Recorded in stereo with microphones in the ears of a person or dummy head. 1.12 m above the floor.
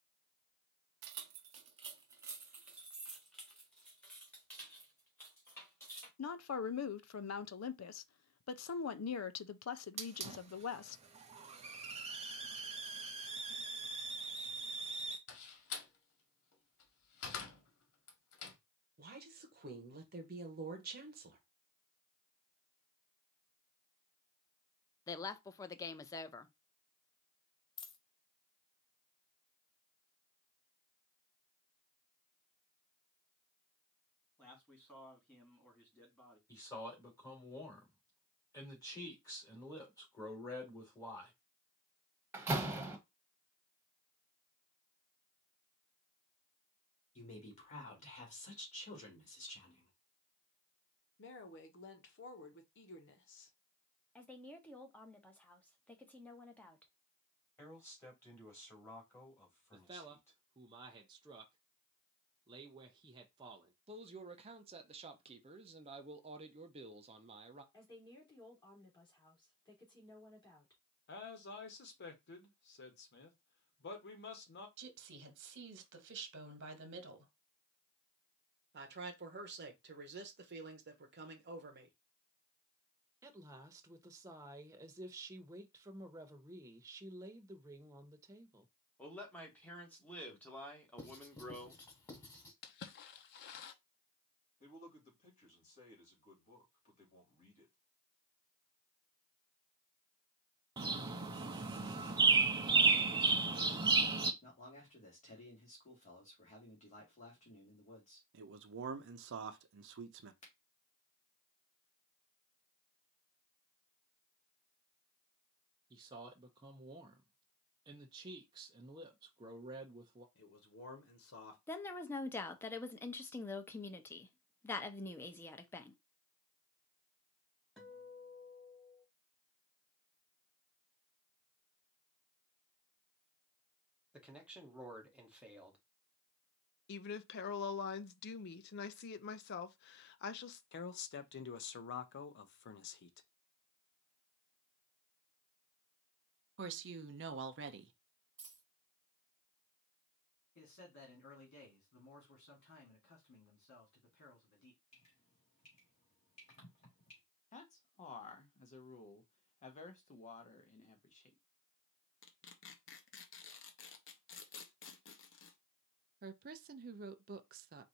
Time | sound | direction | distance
1.0 | keys jangling | 60° right (ahead or behind) | 0.6 m
6.2 | a woman speaking | 80° left | 0.7 m
10.0 | a hiss | 30° right (ahead or behind) | 0.7 m
15.3 | a door slam | 75° left (ahead or behind) | 1.4 m
19.0 | a woman speaking | 40° right (ahead or behind) | 1.1 m
25.1 | a woman speaking | 20° left (ahead or behind) | 0.5 m
27.8 | a dropped coin | 25° left (ahead or behind) | 0.6 m
34.4 | a man speaking | 10° left (ahead or behind) | 3 m
36.5 | a man speaking | 20° left (ahead or behind) | 3 m
42.3 | a door slam | 10° right (ahead or behind) | 1.1 m
47.1 | a woman speaking | 40° left (ahead or behind) | 2.5 m
51.2 | a woman speaking | 60° left (ahead or behind) | 1.2 m
54.1 | a woman speaking | 10° left (ahead or behind) | 1.2 m
57.6 | a man speaking | 15° left (ahead or behind) | 3 m
59.7 | a man speaking | 20° right (ahead or behind) | 0.6 m
63.9 | a man speaking | 30° right (ahead or behind) | 0.7 m
67.7 | a woman speaking | 25° left (ahead or behind) | 3 m
71.1 | a man speaking | 55° left (ahead or behind) | 1.5 m
74.8 | a woman speaking | 65° right (ahead or behind) | 1.4 m
78.7 | a man speaking | 50° right (ahead or behind) | 0.9 m
83.2 | a woman speaking | 20° right (ahead or behind) | 0.9 m
89.0 | a man speaking | 10° left (ahead or behind) | 1.6 m
91.0 | writing | 20° left (ahead or behind) | 1.6 m
92.6 | a splash | 55° left (ahead or behind) | 0.8 m
94.6 | a man speaking | 40° left (ahead or behind) | 2.5 m
100.8 | a bird | 20° right (ahead or behind) | 0.6 m
104.4 | a man speaking | 40° left (ahead or behind) | 1.8 m
108.3 | a man speaking | 65° right (ahead or behind) | 0.7 m
110.4 | a finger snap | 40° left (ahead or behind) | 2 m
115.9 | a man speaking | 25° right (ahead or behind) | 0.6 m
120.3 | a man speaking | 65° left (ahead or behind) | 1.3 m
121.7 | a woman speaking | 15° left (ahead or behind) | 0.7 m
127.8 | a guitar | 5° left (ahead or behind) | 2 m
134.1 | a man speaking | 5° right (ahead or behind) | 1.0 m
136.9 | a woman speaking | 55° left (ahead or behind) | 0.7 m
140.7 | a man speaking | 60° left (ahead or behind) | 0.7 m
146.6 | a woman speaking | 55° right (ahead or behind) | 0.6 m
148.4 | a dropped coin | 15° right (ahead or behind) | 1.4 m
150.6 | a man speaking | 60° left (ahead or behind) | 2 m
154.9 | dripping | 40° left (ahead or behind) | 3 m
157.5 | a man speaking | 40° left (ahead or behind) | 0.9 m
162.2 | tearing paper | 60° left (ahead or behind) | 0.8 m
166.2 | a woman speaking | 45° right (ahead or behind) | 0.5 m